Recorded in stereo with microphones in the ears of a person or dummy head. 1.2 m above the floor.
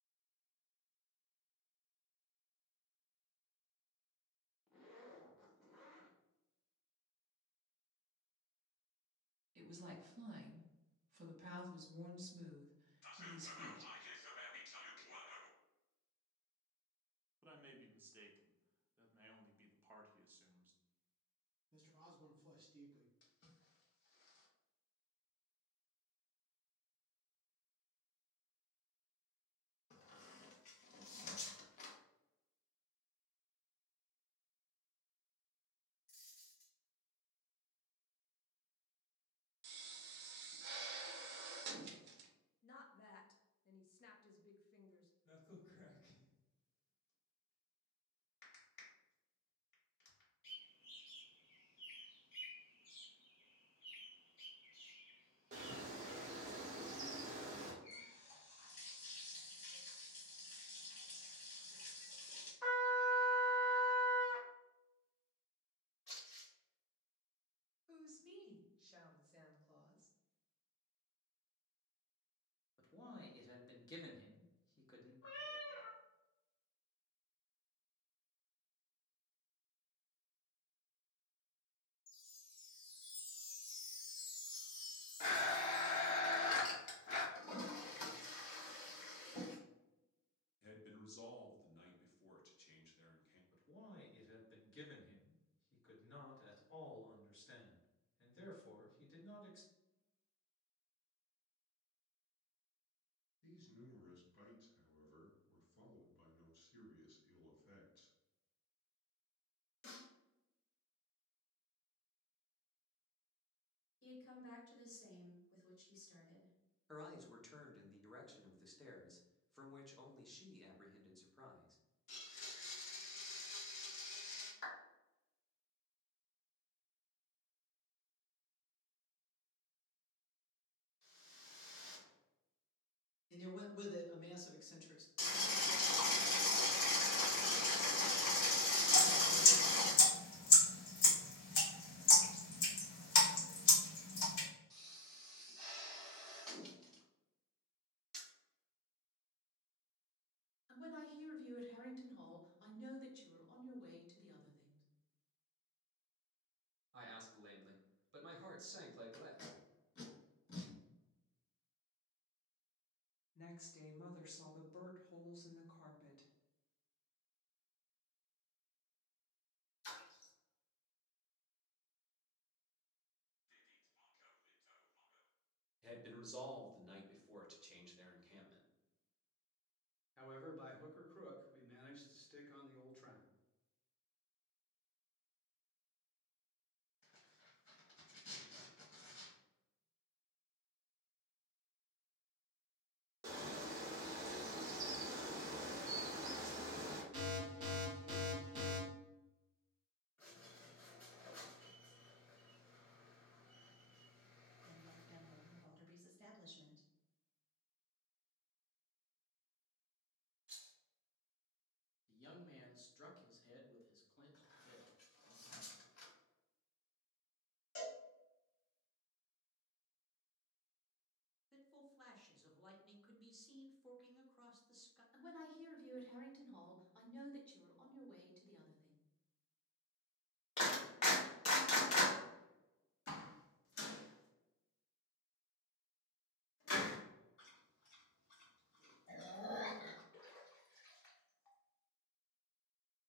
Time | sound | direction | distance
4.7 | a zipper | 5° left (ahead or behind) | 0.6 m
9.6 | a woman speaking | 40° right (ahead or behind) | 0.8 m
13.0 | whispering | 55° left (ahead or behind) | 1.2 m
17.4 | a man speaking | 15° right (ahead or behind) | 0.5 m
21.7 | a man speaking | 20° right (ahead or behind) | 0.8 m
23.2 | a splash | 60° left (ahead or behind) | 1.0 m
29.9 | a squeak | 40° left (ahead or behind) | 0.6 m
36.1 | a dropped coin | 60° left (ahead or behind) | 1.1 m
39.6 | a pop | 60° right (ahead or behind) | 0.5 m
42.6 | a woman speaking | 45° left (ahead or behind) | 0.5 m
45.2 | a crack | 65° left (ahead or behind) | 1.5 m
50.4 | a bird | 65° left (ahead or behind) | 0.7 m
55.5 | a bird | 35° right (ahead or behind) | 0.6 m
57.8 | a running tap | 40° left (ahead or behind) | 1.2 m
62.6 | a trumpet | centre (ahead or behind) | 0.6 m
66.1 | crumpling | 45° left (ahead or behind) | 1.2 m
67.9 | a woman speaking | 5° right (ahead or behind) | 1.0 m
72.8 | a man speaking | 20° left (ahead or behind) | 0.6 m
75.2 | a cat meowing | 65° left (ahead or behind) | 1.0 m
82.1 | a chime | 60° left (ahead or behind) | 1.1 m
85.2 | a blender | 40° left (ahead or behind) | 1.1 m
87.3 | a toilet flushing | 50° left (ahead or behind) | 1.5 m
90.6 | a man speaking | 55° left (ahead or behind) | 0.8 m
93.5 | a man speaking | 65° left (ahead or behind) | 1.3 m
103.4 | a man speaking | 55° left (ahead or behind) | 1.4 m
109.8 | a snare drum | 55° left (ahead or behind) | 1.1 m
114.0 | a woman speaking | 70° left (ahead or behind) | 1.3 m
116.9 | a man speaking | centre (ahead or behind) | 0.5 m
122.1 | a blender | 35° left (ahead or behind) | 0.6 m
124.6 | a clap | 60° left (ahead or behind) | 1.2 m
131.0 | a whoosh | 60° left (ahead or behind) | 1.4 m
133.3 | a man speaking | 45° left (ahead or behind) | 1.0 m
135.2 | boiling | 75° left (ahead or behind) | 1.2 m
138.9 | dripping | 75° left (ahead or behind) | 1.1 m
144.7 | a pop | 5° right (ahead or behind) | 0.7 m
148.1 | a camera shutter | centre (ahead or behind) | 0.6 m
150.7 | a woman speaking | 55° left (ahead or behind) | 1.2 m
156.9 | a man speaking | 60° right (ahead or behind) | 0.8 m
159.1 | tape being pulled | 50° left (ahead or behind) | 1.7 m
163.3 | a woman speaking | 60° left (ahead or behind) | 0.8 m
169.8 | a splash | 75° left (ahead or behind) | 1.3 m
173.5 | whispering | 35° left (ahead or behind) | 0.8 m
175.8 | a man speaking | 10° right (ahead or behind) | 0.9 m
180.2 | a man speaking | 5° left (ahead or behind) | 0.9 m
187.0 | tearing paper | 40° left (ahead or behind) | 1.3 m
193.2 | a bird | 20° right (ahead or behind) | 0.6 m
197.1 | an alarm | 30° right (ahead or behind) | 1.1 m
200.2 | a squeak | 15° left (ahead or behind) | 0.7 m
204.6 | a woman speaking | 20° right (ahead or behind) | 0.9 m
210.5 | a rattle | 10° right (ahead or behind) | 0.7 m
212.1 | a man speaking | 50° left (ahead or behind) | 1.2 m
214.3 | a squeak | 60° left (ahead or behind) | 1.4 m
217.8 | a cowbell | 50° left (ahead or behind) | 1.3 m
221.5 | a man speaking | 5° right (ahead or behind) | 0.7 m
225.1 | a woman speaking | 5° left (ahead or behind) | 0.9 m
230.6 | a clap | 45° left (ahead or behind) | 0.7 m
233.1 | a door slam | 70° left (ahead or behind) | 0.9 m
237.4 | chewing | 60° left (ahead or behind) | 1.4 m
240.1 | a splash | 30° left (ahead or behind) | 1.2 m